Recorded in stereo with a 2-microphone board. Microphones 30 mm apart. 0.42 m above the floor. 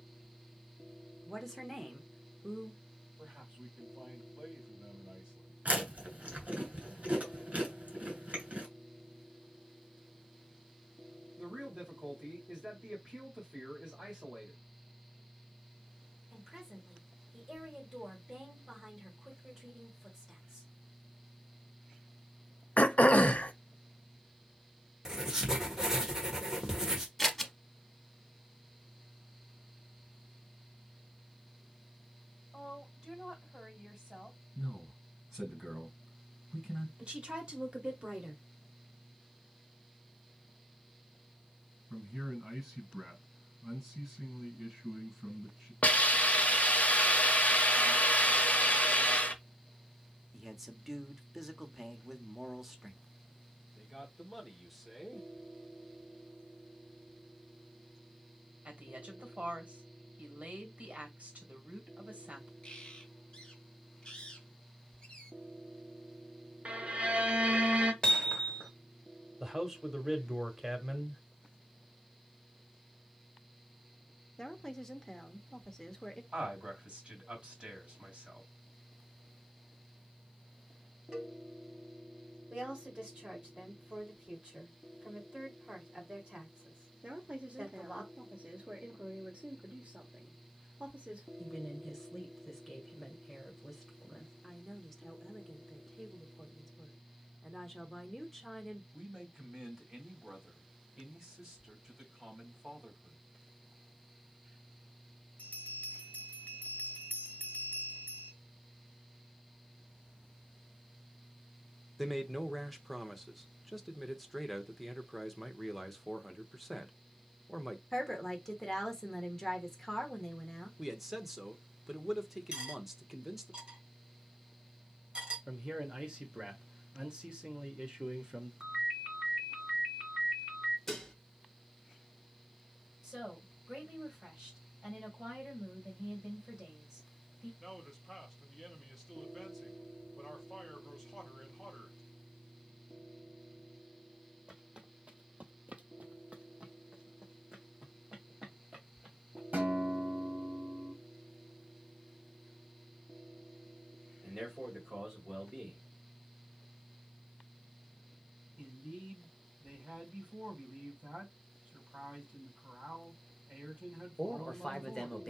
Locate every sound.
1.3 s a woman speaking: 5° left (ahead or behind), 1.1 m
3.2 s a man speaking: 25° right (ahead or behind), 2.5 m
5.7 s chewing: 55° right (ahead or behind), 2.5 m
11.4 s a man speaking: 10° right (ahead or behind), 2 m
16.3 s a woman speaking: 10° right (ahead or behind), 2.5 m
22.8 s throat clearing: 55° left (ahead or behind), 0.5 m
25.1 s writing: 20° right (ahead or behind), 1.4 m
27.2 s scissors: 10° left (ahead or behind), 0.9 m
32.5 s a woman speaking: 15° right (ahead or behind), 2.5 m
34.5 s a man speaking: 10° right (ahead or behind), 2.5 m
37.0 s a woman speaking: 35° right (ahead or behind), 1.7 m
41.9 s a man speaking: 10° right (ahead or behind), 2.5 m
45.8 s a hiss: 55° left (ahead or behind), 0.9 m
50.3 s a man speaking: 10° right (ahead or behind), 1.0 m
53.8 s a man speaking: 5° right (ahead or behind), 1.5 m
58.6 s a woman speaking: 50° right (ahead or behind), 2 m
62.6 s a bird: 30° left (ahead or behind), 1.0 m
66.7 s a violin: 45° right (ahead or behind), 0.7 m
68.0 s hammering: 25° left (ahead or behind), 1.4 m
69.4 s a man speaking: 15° right (ahead or behind), 1.2 m
74.4 s a woman speaking: 15° left (ahead or behind), 0.8 m
76.3 s a man speaking: 35° right (ahead or behind), 2.5 m
81.1 s a cowbell: 15° right (ahead or behind), 2.5 m
82.5 s a woman speaking: 35° right (ahead or behind), 2.0 m
87.0 s a woman speaking: 40° right (ahead or behind), 1.1 m
91.4 s a woman speaking: 5° left (ahead or behind), 1.9 m
94.4 s a woman speaking: 5° left (ahead or behind), 1.0 m
98.9 s a man speaking: 20° right (ahead or behind), 2.5 m
105.4 s a bell: 65° left (ahead or behind), 1.4 m
112.0 s a man speaking: centre (ahead or behind), 0.8 m
117.9 s a woman speaking: 10° left (ahead or behind), 1.1 m
120.8 s a man speaking: 10° right (ahead or behind), 0.8 m
122.5 s cutlery clinking: 35° right (ahead or behind), 1.3 m
125.5 s a man speaking: 30° right (ahead or behind), 1.2 m
128.6 s a ringtone: 25° right (ahead or behind), 2.0 m
130.9 s dishes clattering: 10° left (ahead or behind), 0.9 m
133.0 s a woman speaking: 5° right (ahead or behind), 2.5 m
137.6 s a man speaking: centre (ahead or behind), 1.6 m
144.5 s footsteps: 30° right (ahead or behind), 0.9 m; by 149.4 s 15° right (ahead or behind), 2.5 m
149.5 s a guitar: 60° right (ahead or behind), 1.3 m
154.2 s a man speaking: 10° right (ahead or behind), 2 m
158.6 s a man speaking: 40° right (ahead or behind), 2.5 m
164.2 s a man speaking: 15° left (ahead or behind), 1.1 m